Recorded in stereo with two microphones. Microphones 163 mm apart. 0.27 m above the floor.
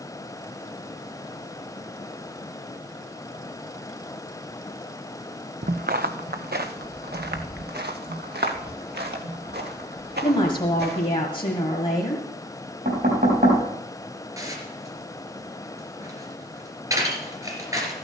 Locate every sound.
5.6 s footsteps: 65° right (ahead or behind), 0.9 m; by 11.2 s 85° right, 4.5 m
10.2 s a woman speaking: 35° left (ahead or behind), 1.6 m
12.8 s knocking: 70° right (ahead or behind), 5 m
14.4 s dishes clattering: 20° right (ahead or behind), 3 m